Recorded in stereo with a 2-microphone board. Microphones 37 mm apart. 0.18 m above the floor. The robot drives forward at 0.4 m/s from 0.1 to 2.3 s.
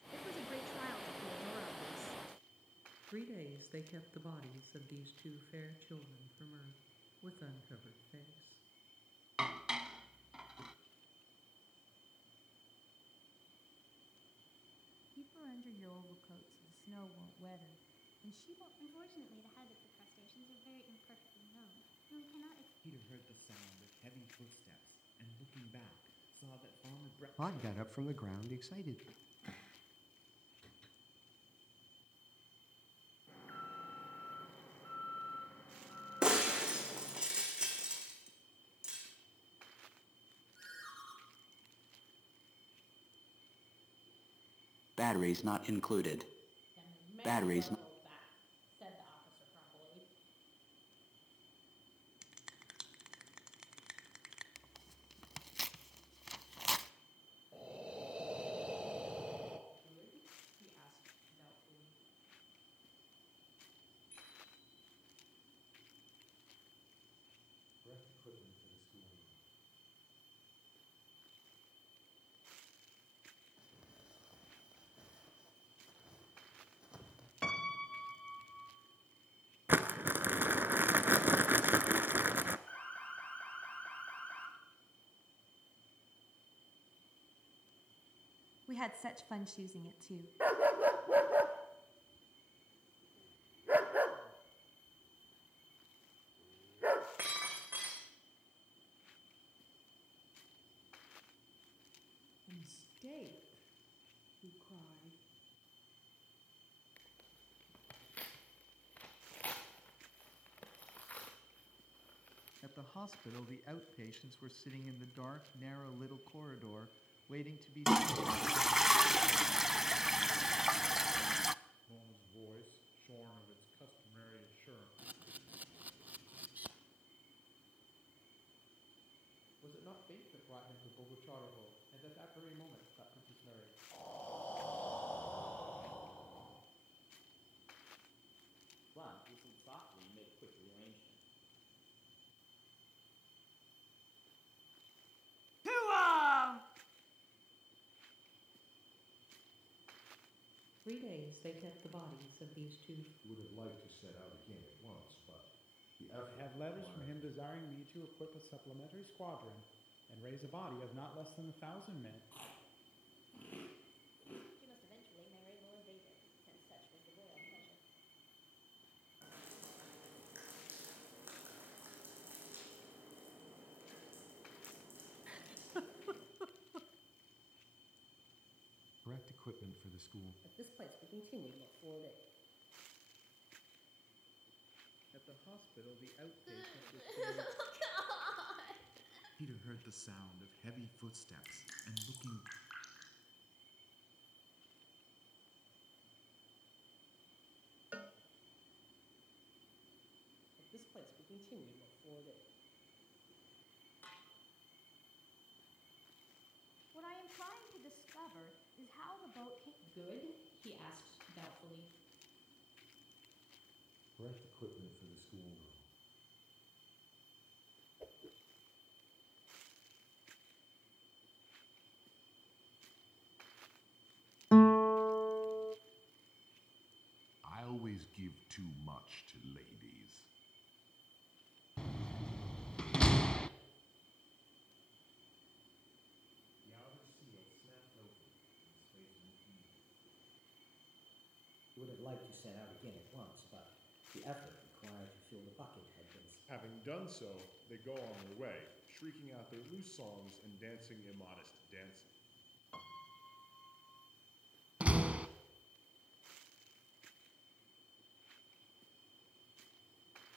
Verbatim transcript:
It was a great trial to Theodora of this. Three days they kept the bodies of these two fair children from earth with uncovered face. Keep her under your overcoat so the snow won't wet her, and she won't. Unfortunately, the habits of crustaceans are very imperfectly known, and we cannot. Peter heard the sound of heavy footsteps, and looking back, saw that Farmer Brett. Pod got up from the ground, excited. Batteries not included. Batteries not. Said the officer grumpily. He asked doubtfully. Breath equipment for the school. We had such fun choosing it, too. A mistake, he cried. At the hospital, the outpatients were sitting in the dark, narrow little corridor, waiting to be seen. Mona's voice, shorn of its customary assurance. Was it not fate that brought him to Bogucharovo, and at that very moment, that Princess Mary? Blunt whistled softly and made a quick rearrangement. Three days they kept the bodies of these two. He would have liked to set out again at once, but the effort. I have letters from him desiring me to equip a supplementary squadron and raise a body of not less than a thousand men. She must eventually marry Lord David, since such was the royal pleasure. Correct equipment for the school. At this place, we continued for four days. At the hospital, the outpatient was told... Oh, God! Peter heard the sound of heavy footsteps and looking... At this place, we continued for four days. What I am trying to discover is how the boat came... Good? He asked doubtfully. Correct equipment for the school, though. I always give too much to ladies. Would have liked to set out again at once, but the effort required to fill the bucket had been... Having done so, they go on their way, shrieking out their loose songs and dancing immodest dancing.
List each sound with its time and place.
0.1 s a woman speaking: 5° left (ahead or behind), 2.5 m
3.1 s a woman speaking: 60° right (ahead or behind), 2.5 m
9.4 s dishes clattering: 20° right (ahead or behind), 0.8 m
15.2 s a woman speaking: 5° left (ahead or behind), 1.0 m
18.8 s a woman speaking: 35° left (ahead or behind), 2 m
22.8 s a man speaking: 45° left (ahead or behind), 3 m
27.4 s a man speaking: 5° left (ahead or behind), 1.1 m
29.1 s a cupboard door: 25° left (ahead or behind), 1.4 m
33.3 s an alarm: 65° left (ahead or behind), 3 m
36.2 s breaking glass: 20° right (ahead or behind), 4.5 m
40.5 s a ringtone: 15° left (ahead or behind), 5.5 m
45.0 s breathing: 5° right (ahead or behind), 0.7 m
46.8 s a woman speaking: 20° right (ahead or behind), 6.5 m
52.2 s a finger snap: 25° right (ahead or behind), 1.0 m
54.5 s tearing paper: centre (ahead or behind), 0.6 m
57.5 s breathing: 30° right (ahead or behind), 2.0 m
59.7 s a woman speaking: 10° right (ahead or behind), 8.5 m
64.1 s a bicycle bell: 75° left (ahead or behind), 10 m
67.8 s a man speaking: 10° left (ahead or behind), 9 m
73.6 s crumpling: 25° right (ahead or behind), 3.5 m
77.4 s a piano: 15° left (ahead or behind), 1.8 m
79.7 s crumpling: 65° right (ahead or behind), 0.9 m
82.7 s an alarm: 45° left (ahead or behind), 3.5 m
88.7 s a woman speaking: 20° right (ahead or behind), 1.3 m
90.4 s a dog barking: 50° right (ahead or behind), 1.2 m
97.2 s breaking glass: 60° right (ahead or behind), 9.5 m
102.5 s a woman speaking: 5° right (ahead or behind), 3.5 m
107.0 s tearing paper: 45° left (ahead or behind), 3.5 m
112.6 s a man speaking: 20° left (ahead or behind), 1.1 m
117.9 s a toilet flushing: 15° right (ahead or behind), 0.5 m
121.9 s a man speaking: 45° left (ahead or behind), 3.5 m
125.0 s a camera shutter: 50° right (ahead or behind), 0.9 m
129.6 s a man speaking: 40° left (ahead or behind), 4.5 m
133.9 s breathing: 60° left (ahead or behind), 7.5 m
138.9 s a man speaking: 60° left (ahead or behind), 4 m
145.7 s a shout: centre (ahead or behind), 1.3 m
150.8 s a woman speaking: 45° right (ahead or behind), 4.5 m
153.2 s a man speaking: 40° left (ahead or behind), 5.5 m
156.3 s a man speaking: 35° left (ahead or behind), 3.5 m
162.3 s chewing: 55° left (ahead or behind), 6 m
164.6 s a woman speaking: 35° left (ahead or behind), 4.5 m
167.3 s a microwave: 70° left (ahead or behind), 4.5 m
169.2 s dripping: 65° right (ahead or behind), 5 m
175.3 s a giggle: 30° right (ahead or behind), 0.8 m
179.1 s a man speaking: 30° right (ahead or behind), 1.6 m
180.4 s a man speaking: 50° right (ahead or behind), 3.5 m
185.1 s a man speaking: 40° left (ahead or behind), 2.5 m
186.5 s crying: centre (ahead or behind), 3 m
189.4 s a man speaking: 10° right (ahead or behind), 2 m
191.4 s dripping: 5° left (ahead or behind), 5 m
197.9 s a cowbell: 45° right (ahead or behind), 1.4 m
200.6 s a man speaking: 15° left (ahead or behind), 4 m
204.0 s a snare drum: 60° left (ahead or behind), 8 m
206.9 s a woman speaking: 25° left (ahead or behind), 1.7 m
209.8 s a woman speaking: 25° left (ahead or behind), 6 m
214.2 s a man speaking: 80° right, 5 m
218.0 s a whoosh: 35° right (ahead or behind), 1.1 m
224.5 s a guitar: 30° left (ahead or behind), 0.5 m
227.4 s a man speaking: 20° right (ahead or behind), 1.1 m
231.8 s a door slam: 25° left (ahead or behind), 0.9 m
236.6 s a man speaking: 70° right (ahead or behind), 8 m
241.8 s a man speaking: 70° right (ahead or behind), 5 m
246.5 s a man speaking: 20° left (ahead or behind), 3 m
252.7 s a piano: 25° left (ahead or behind), 1.2 m
254.8 s a door slam: 35° right (ahead or behind), 1.4 m